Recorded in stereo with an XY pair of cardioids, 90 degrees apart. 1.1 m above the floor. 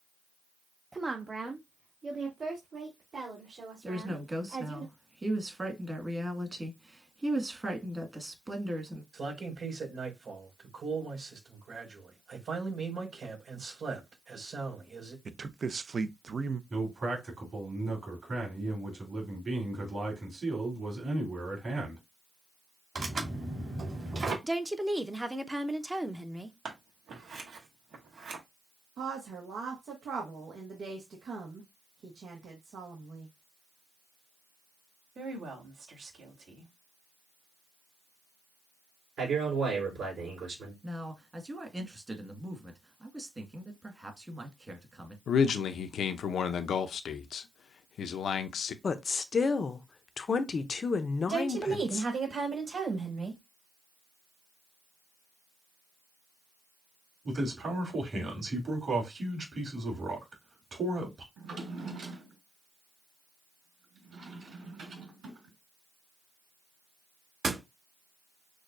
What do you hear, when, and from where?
0.9 s a woman speaking: 15° right, 0.5 m; by 4.8 s 55° right, 3.5 m
3.8 s a woman speaking: 25° right, 1.8 m
9.1 s a man speaking: 55° right, 3.5 m
15.2 s a man speaking: 40° right, 0.6 m
16.7 s a man speaking: 40° right, 3 m
22.9 s tearing paper: 40° right, 3 m
24.4 s a woman speaking: 10° right, 0.8 m
26.6 s scissors: 65° right, 1.2 m
29.0 s a woman speaking: 65° right, 1.1 m
35.1 s a woman speaking: 65° right, 2.5 m
39.2 s a man speaking: 65° right, 3.5 m
40.8 s a man speaking: 20° right, 1.7 m
45.3 s a man speaking: 70° left, 0.7 m
48.8 s a woman speaking: 45° left, 0.7 m
51.3 s a woman speaking: 55° right, 4 m
57.2 s a man speaking: 45° right, 3 m
61.4 s a drawer: 60° right, 4 m
67.4 s a door slam: 50° right, 2 m